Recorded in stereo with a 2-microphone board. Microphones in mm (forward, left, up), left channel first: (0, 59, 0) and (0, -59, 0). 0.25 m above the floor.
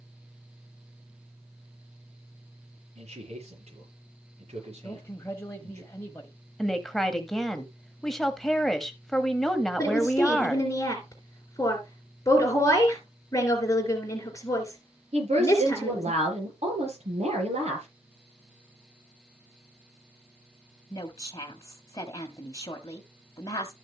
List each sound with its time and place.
3.0 s a man speaking: 65° right (ahead or behind), 5.5 m
4.8 s a man speaking: 20° left (ahead or behind), 1.0 m
6.6 s a woman speaking: 5° left (ahead or behind), 1.2 m
9.8 s a woman speaking: 25° left (ahead or behind), 3 m
15.1 s a woman speaking: 70° right (ahead or behind), 5 m
20.9 s a woman speaking: 30° left (ahead or behind), 1.3 m